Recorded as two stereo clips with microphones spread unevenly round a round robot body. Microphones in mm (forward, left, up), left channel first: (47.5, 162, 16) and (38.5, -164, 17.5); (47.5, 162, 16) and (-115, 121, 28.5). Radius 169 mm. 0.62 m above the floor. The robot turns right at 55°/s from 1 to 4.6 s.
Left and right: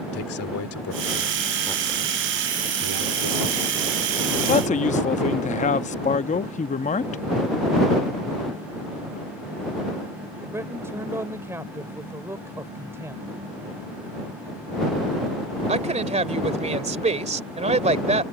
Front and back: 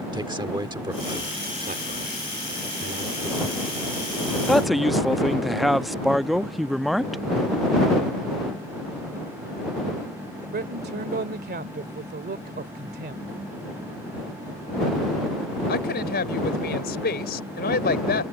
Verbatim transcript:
Take subway to Brooklyn. That's a useful thing to have, Spargo, he remarked. Breton turned on the captive with a look of contempt. I couldn't have you with me in space, and I'd like that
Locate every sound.
0.1 s a man speaking: 130° left; by 3.5 s 90° right
4.5 s a man speaking: 90° left; by 7.2 s 95° left
10.5 s a man speaking: 175° right
15.7 s a woman speaking: 20° right